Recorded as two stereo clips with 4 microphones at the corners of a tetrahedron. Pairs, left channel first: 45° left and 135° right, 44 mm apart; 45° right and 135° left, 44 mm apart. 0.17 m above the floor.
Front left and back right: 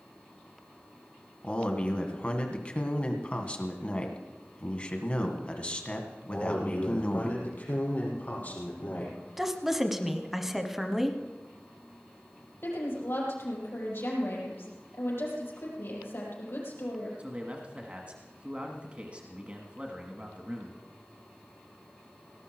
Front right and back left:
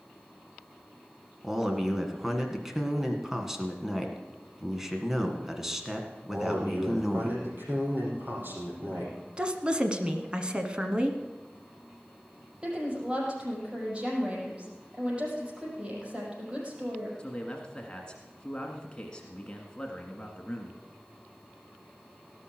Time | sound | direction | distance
1.4 | a man speaking | 65° left | 1.6 m
6.3 | a man speaking | 95° left | 5.5 m
9.4 | a woman speaking | 150° left | 1.1 m
12.6 | a woman speaking | 70° left | 5.5 m
17.2 | a man speaking | 95° right | 1.4 m